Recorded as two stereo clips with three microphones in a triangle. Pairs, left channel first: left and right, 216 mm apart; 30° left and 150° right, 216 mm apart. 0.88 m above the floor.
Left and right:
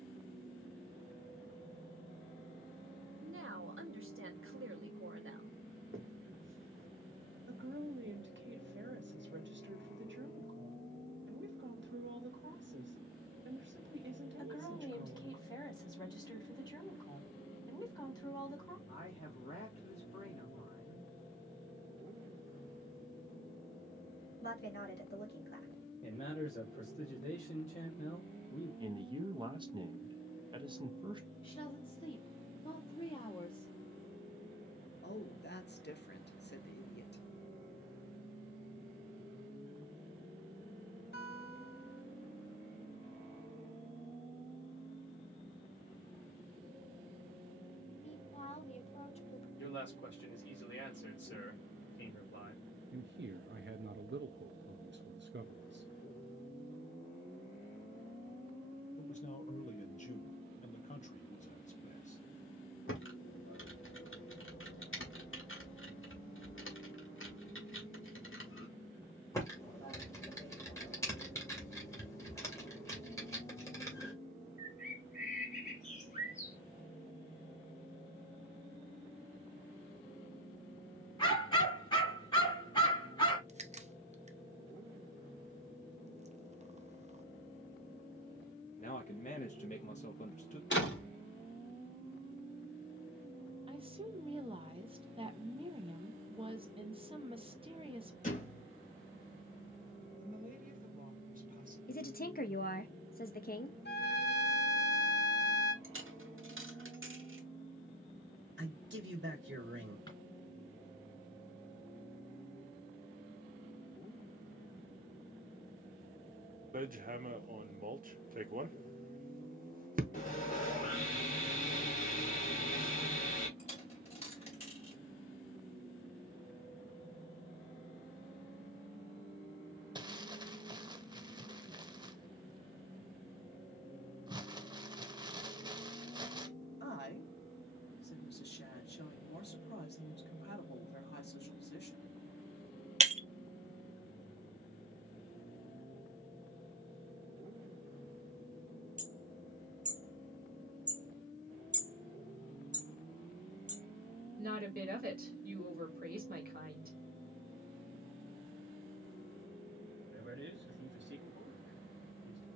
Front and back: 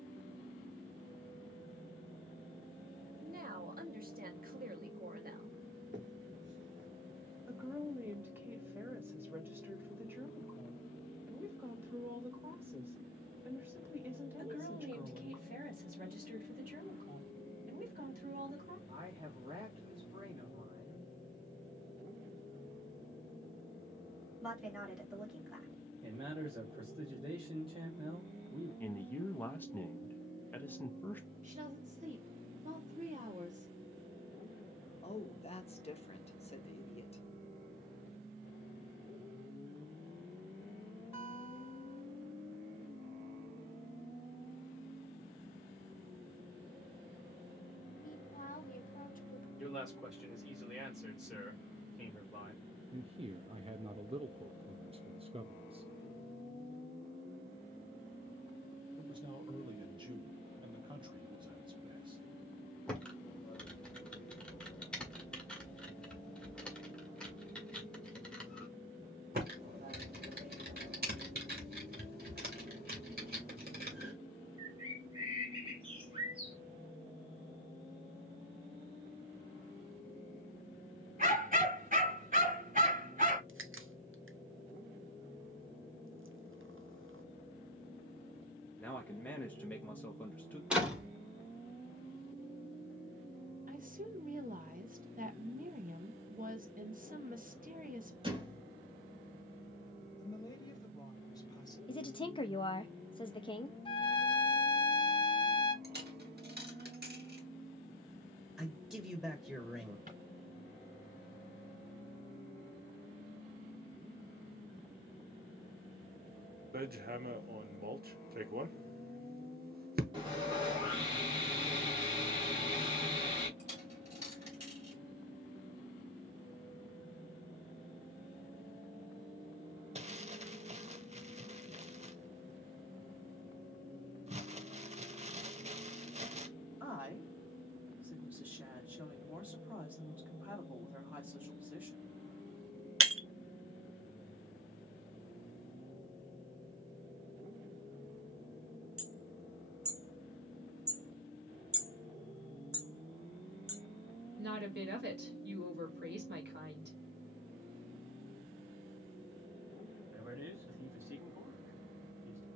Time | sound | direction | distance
3.2 | a woman speaking | 105° right | 1.2 m
5.9 | a finger snap | 115° right | 1.4 m
7.5 | a woman speaking | 70° right | 1.7 m
14.4 | a woman speaking | 160° left | 2.5 m
18.9 | a man speaking | 150° left | 1.9 m
24.4 | a woman speaking | 125° left | 1.7 m
26.0 | a man speaking | 145° left | 1.2 m
28.8 | a man speaking | 45° right | 0.9 m
31.4 | a woman speaking | 155° left | 1.1 m
35.0 | a woman speaking | 80° left | 1.0 m
41.1 | a guitar | 130° left | 2.5 m
48.0 | a woman speaking | 50° left | 1.0 m
49.6 | a man speaking | 120° left | 2 m
52.9 | a man speaking | 90° right | 0.5 m
59.0 | a man speaking | 145° left | 1.0 m
62.9 | typing on a keyboard | 115° left | 1.6 m
69.3 | typing on a keyboard | 165° left | 2 m
74.6 | a bird | 145° left | 2.5 m
81.2 | a dog barking | 160° left | 3 m
83.5 | a crack | 150° right | 0.6 m
88.8 | a man speaking | 105° left | 0.8 m
90.7 | a door slam | 125° left | 2 m
93.7 | a woman speaking | 140° right | 0.9 m
98.2 | a thud | 145° left | 2 m
100.2 | a woman speaking | 45° right | 1.6 m
101.9 | a woman speaking | 85° left | 0.7 m
103.8 | a trumpet | 90° left | 0.8 m
105.8 | a dropped coin | 110° right | 1.3 m
108.6 | a man speaking | 65° right | 1.6 m
110.1 | a drawer | 160° left | 3 m
116.7 | hammering | 125° right | 0.6 m
120.1 | sawing | 145° left | 2.5 m
123.6 | a dropped coin | 150° left | 3 m
129.9 | crumpling | 140° right | 0.7 m
136.8 | a woman speaking | 130° left | 1.8 m
143.0 | breaking glass | 150° right | 0.6 m
149.0 | hammering | 145° right | 1.2 m
154.4 | a woman speaking | 125° right | 1.6 m
160.1 | a man speaking | 75° right | 1.9 m